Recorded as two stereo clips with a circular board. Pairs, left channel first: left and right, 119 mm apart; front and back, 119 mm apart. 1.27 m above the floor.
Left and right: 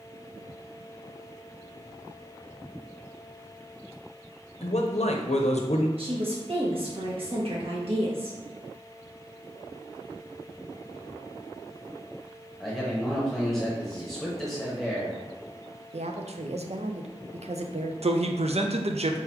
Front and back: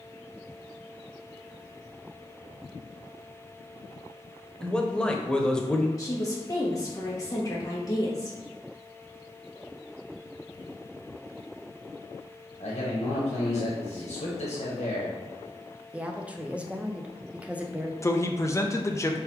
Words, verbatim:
And what like were those wooden... She was famous for eccentric ideas. Uh, having monoplanes at the swiftest of air. The apple tree is valued because it bears... So he presented the gyp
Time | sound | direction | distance
4.6 | a man speaking | 85° left | 0.7 m
6.0 | a woman speaking | 60° right | 1.4 m
12.6 | a man speaking | straight ahead | 1.1 m
15.9 | a woman speaking | 100° right | 0.5 m
18.0 | a man speaking | 65° right | 0.6 m